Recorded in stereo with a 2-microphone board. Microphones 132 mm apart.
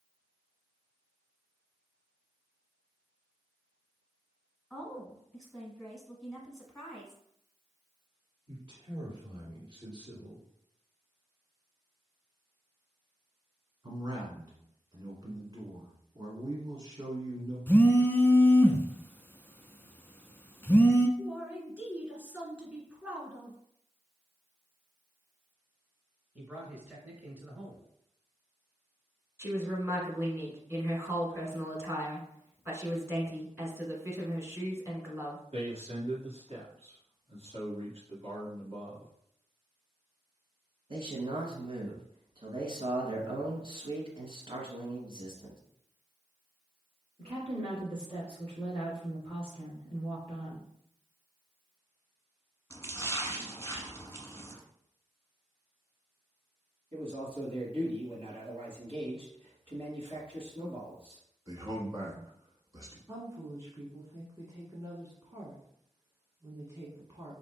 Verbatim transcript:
Oh, exclaimed Grace, looking up in surprise. You terrify me, said Sybil. Come round and open the door, where we will show you no... You are indeed a son to be proud of. He brought his technic into the home. She was remarkably neat in her whole personal attire, but she was dainty as to the fit of her shoes and glove. They ascended the steps, and so reached the garden above. They should not move till they saw their own sweet and startling existence. The captain mounted the steps which led out from the postern and walked on. It was also their duty, when not otherwise engaged, to manufacture snowballs. They hung back. Some foolish people think they take another's part when they take the part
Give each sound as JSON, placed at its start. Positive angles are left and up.
{"t": 4.7, "sound": "a woman speaking", "side_deg": 5, "distance_m": 1.3}
{"t": 8.5, "sound": "a man speaking", "side_deg": -35, "distance_m": 1.9}
{"t": 13.8, "sound": "a man speaking", "side_deg": -30, "distance_m": 1.2}
{"t": 17.7, "sound": "a phone buzzing", "side_deg": 15, "distance_m": 0.5}
{"t": 21.2, "sound": "a man speaking", "side_deg": -15, "distance_m": 1.7}
{"t": 26.4, "sound": "a man speaking", "side_deg": -10, "distance_m": 1.6}
{"t": 29.4, "sound": "a woman speaking", "side_deg": -20, "distance_m": 1.5}
{"t": 35.5, "sound": "a man speaking", "side_deg": -50, "distance_m": 2.0}
{"t": 40.9, "sound": "a man speaking", "side_deg": -45, "distance_m": 1.5}
{"t": 47.2, "sound": "a woman speaking", "side_deg": -45, "distance_m": 2.5}
{"t": 52.7, "sound": "a splash", "side_deg": 20, "distance_m": 1.2}
{"t": 56.9, "sound": "a man speaking", "side_deg": -45, "distance_m": 2.0}
{"t": 61.5, "sound": "a man speaking", "side_deg": -25, "distance_m": 1.4}
{"t": 63.1, "sound": "a woman speaking", "side_deg": -25, "distance_m": 1.1}